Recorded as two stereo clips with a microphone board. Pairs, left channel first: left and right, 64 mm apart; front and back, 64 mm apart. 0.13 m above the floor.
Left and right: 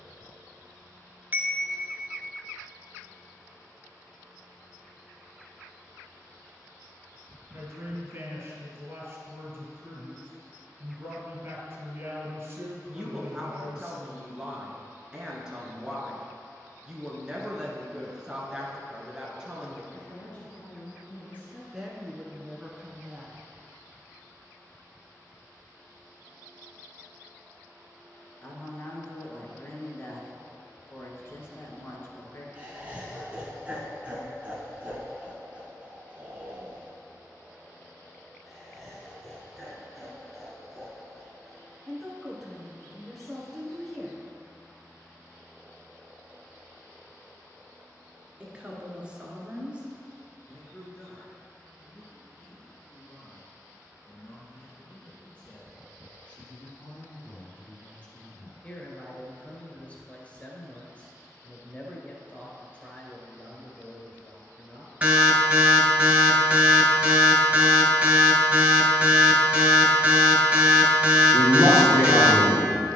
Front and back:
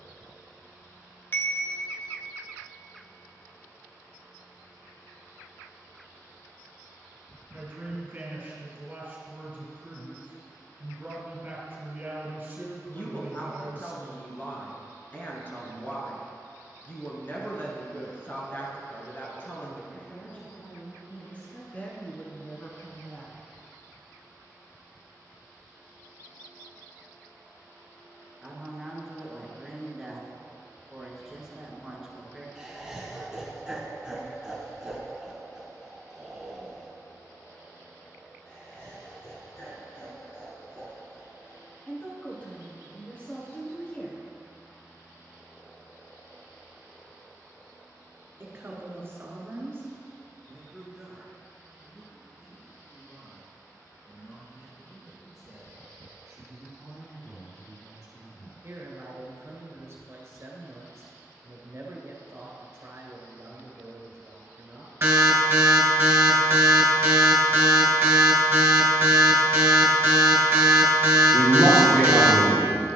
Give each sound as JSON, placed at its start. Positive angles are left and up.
{"t": 1.3, "sound": "a chime", "azimuth_deg": -45, "distance_m": 0.7}
{"t": 7.5, "sound": "a man speaking", "azimuth_deg": -125, "distance_m": 2.5}
{"t": 12.9, "sound": "a woman speaking", "azimuth_deg": -20, "distance_m": 1.6}
{"t": 19.9, "sound": "a woman speaking", "azimuth_deg": 55, "distance_m": 1.6}
{"t": 21.7, "sound": "a woman speaking", "azimuth_deg": -20, "distance_m": 1.2}
{"t": 28.4, "sound": "a man speaking", "azimuth_deg": 105, "distance_m": 1.4}
{"t": 32.5, "sound": "laughter", "azimuth_deg": -115, "distance_m": 1.1}
{"t": 38.5, "sound": "laughter", "azimuth_deg": 5, "distance_m": 2.0}
{"t": 41.9, "sound": "a woman speaking", "azimuth_deg": 10, "distance_m": 1.5}
{"t": 48.4, "sound": "a woman speaking", "azimuth_deg": -155, "distance_m": 1.4}
{"t": 50.5, "sound": "a man speaking", "azimuth_deg": 105, "distance_m": 1.6}
{"t": 56.3, "sound": "a man speaking", "azimuth_deg": 130, "distance_m": 1.7}
{"t": 58.6, "sound": "a man speaking", "azimuth_deg": 155, "distance_m": 1.6}
{"t": 65.0, "sound": "an alarm", "azimuth_deg": -145, "distance_m": 1.8}
{"t": 71.3, "sound": "a man speaking", "azimuth_deg": 80, "distance_m": 2.5}